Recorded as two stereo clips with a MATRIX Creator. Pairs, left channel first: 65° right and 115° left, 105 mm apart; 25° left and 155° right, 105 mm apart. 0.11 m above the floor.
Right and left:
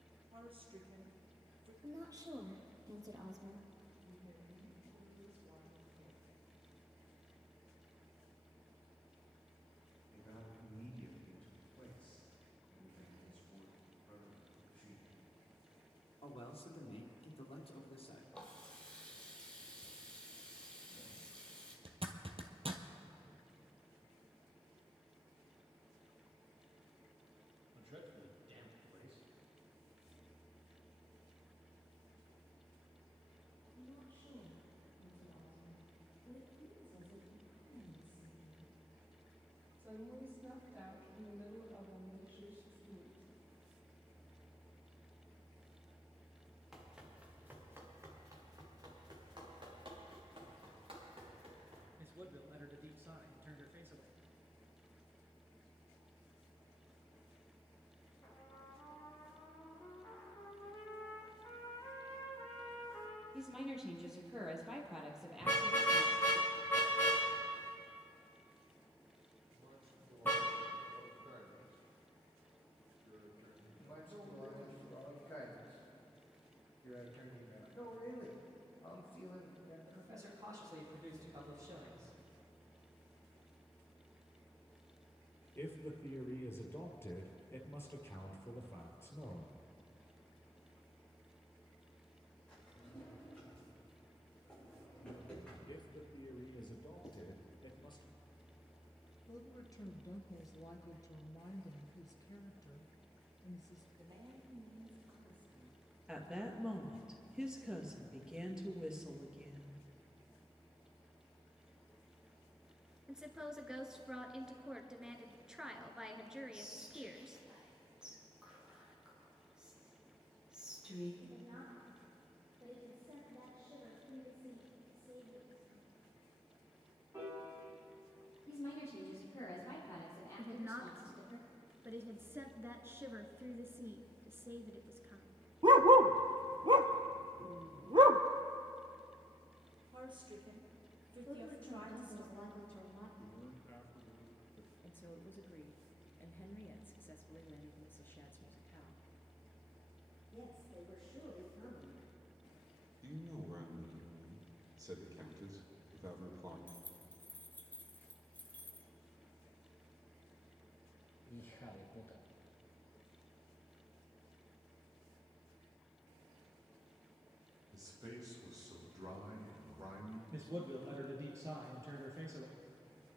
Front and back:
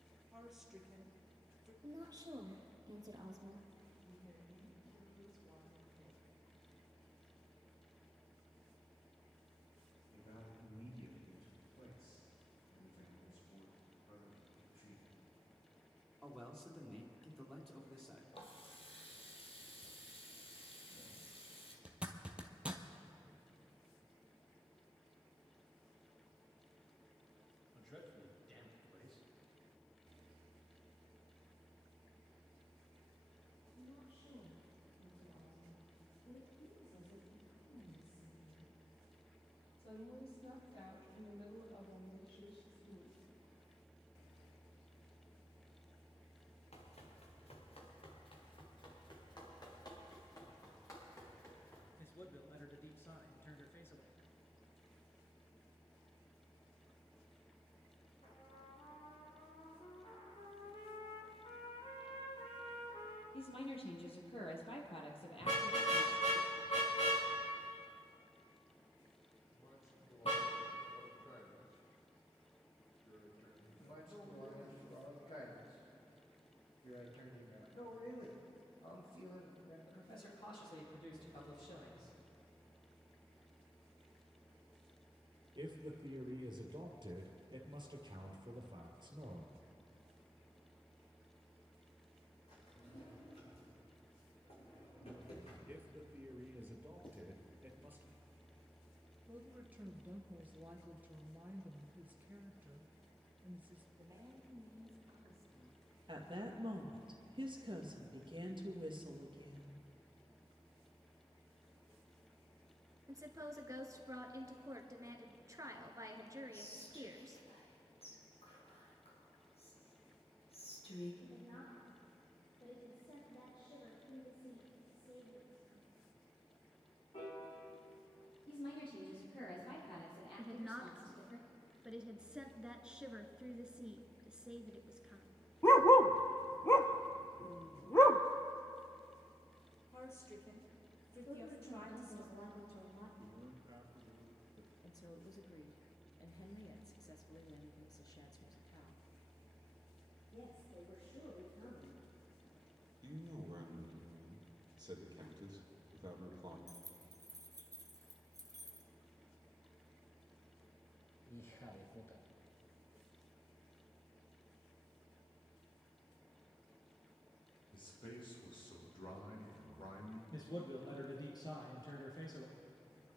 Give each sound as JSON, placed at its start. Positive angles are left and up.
{"t": 0.3, "sound": "a woman speaking", "azimuth_deg": 115, "distance_m": 2.0}
{"t": 1.8, "sound": "a woman speaking", "azimuth_deg": 160, "distance_m": 2.0}
{"t": 4.0, "sound": "a woman speaking", "azimuth_deg": 95, "distance_m": 4.5}
{"t": 10.1, "sound": "a man speaking", "azimuth_deg": 10, "distance_m": 7.0}
{"t": 16.2, "sound": "a man speaking", "azimuth_deg": -60, "distance_m": 2.5}
{"t": 18.3, "sound": "a running tap", "azimuth_deg": 10, "distance_m": 2.0}
{"t": 21.9, "sound": "a zipper", "azimuth_deg": 125, "distance_m": 1.1}
{"t": 27.8, "sound": "a man speaking", "azimuth_deg": 105, "distance_m": 4.0}
{"t": 33.8, "sound": "a woman speaking", "azimuth_deg": 0, "distance_m": 4.5}
{"t": 39.8, "sound": "a woman speaking", "azimuth_deg": 40, "distance_m": 5.5}
{"t": 46.7, "sound": "running footsteps", "azimuth_deg": 25, "distance_m": 3.0}
{"t": 52.0, "sound": "a man speaking", "azimuth_deg": 65, "distance_m": 1.3}
{"t": 58.2, "sound": "a trumpet", "azimuth_deg": 0, "distance_m": 3.5}
{"t": 63.3, "sound": "a woman speaking", "azimuth_deg": 25, "distance_m": 2.5}
{"t": 65.4, "sound": "a car horn", "azimuth_deg": 5, "distance_m": 4.5}
{"t": 69.5, "sound": "a man speaking", "azimuth_deg": 80, "distance_m": 5.0}
{"t": 73.8, "sound": "a man speaking", "azimuth_deg": 0, "distance_m": 6.5}
{"t": 79.9, "sound": "a man speaking", "azimuth_deg": 55, "distance_m": 5.0}
{"t": 85.5, "sound": "a man speaking", "azimuth_deg": -130, "distance_m": 2.0}
{"t": 92.5, "sound": "a drawer", "azimuth_deg": 10, "distance_m": 5.5}
{"t": 95.7, "sound": "a man speaking", "azimuth_deg": -90, "distance_m": 2.5}
{"t": 97.0, "sound": "writing", "azimuth_deg": -15, "distance_m": 4.5}
{"t": 99.3, "sound": "a woman speaking", "azimuth_deg": -95, "distance_m": 1.5}
{"t": 104.0, "sound": "a woman speaking", "azimuth_deg": 145, "distance_m": 3.0}
{"t": 106.1, "sound": "a woman speaking", "azimuth_deg": -165, "distance_m": 2.0}
{"t": 113.1, "sound": "a woman speaking", "azimuth_deg": -170, "distance_m": 1.5}
{"t": 116.5, "sound": "whispering", "azimuth_deg": 30, "distance_m": 3.5}
{"t": 121.2, "sound": "a woman speaking", "azimuth_deg": 65, "distance_m": 4.0}
{"t": 127.1, "sound": "a piano", "azimuth_deg": 50, "distance_m": 4.5}
{"t": 128.5, "sound": "a woman speaking", "azimuth_deg": -5, "distance_m": 4.5}
{"t": 130.4, "sound": "a woman speaking", "azimuth_deg": 135, "distance_m": 1.2}
{"t": 135.6, "sound": "a dog barking", "azimuth_deg": 85, "distance_m": 0.8}
{"t": 139.9, "sound": "a woman speaking", "azimuth_deg": 85, "distance_m": 2.5}
{"t": 141.2, "sound": "a woman speaking", "azimuth_deg": 10, "distance_m": 5.0}
{"t": 143.2, "sound": "a man speaking", "azimuth_deg": -125, "distance_m": 1.8}
{"t": 144.8, "sound": "a woman speaking", "azimuth_deg": -5, "distance_m": 1.5}
{"t": 150.3, "sound": "a woman speaking", "azimuth_deg": 20, "distance_m": 4.5}
{"t": 153.0, "sound": "a man speaking", "azimuth_deg": 160, "distance_m": 2.5}
{"t": 156.7, "sound": "keys jangling", "azimuth_deg": -130, "distance_m": 1.0}
{"t": 161.3, "sound": "a man speaking", "azimuth_deg": -20, "distance_m": 1.4}
{"t": 167.7, "sound": "a man speaking", "azimuth_deg": 60, "distance_m": 4.5}
{"t": 170.3, "sound": "a man speaking", "azimuth_deg": 60, "distance_m": 2.0}